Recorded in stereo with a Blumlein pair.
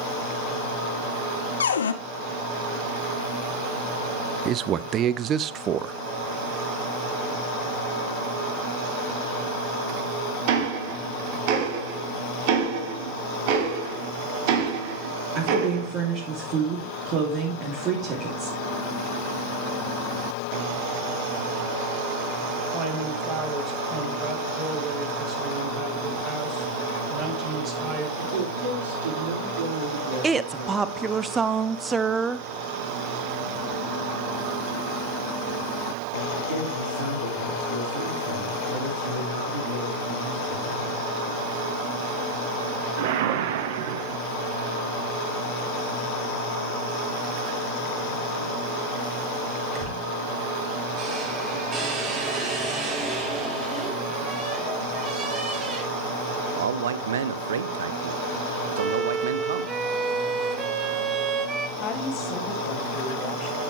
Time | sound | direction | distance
1.6 | a cupboard door | 65° left | 0.8 m
4.5 | a man speaking | 30° right | 0.6 m
10.5 | ticking | 45° right | 1.9 m
15.3 | a woman speaking | 35° right | 3 m
22.7 | a man speaking | 30° right | 3 m
28.2 | a woman speaking | 65° right | 5.5 m
30.2 | a woman speaking | 15° right | 0.7 m
36.5 | a man speaking | 55° right | 5.5 m
43.0 | a whoosh | 50° right | 0.9 m
49.8 | a squeak | 25° right | 4 m
56.6 | a man speaking | 65° right | 0.7 m
58.8 | a violin | 20° right | 1.4 m
61.8 | a woman speaking | 35° left | 2.5 m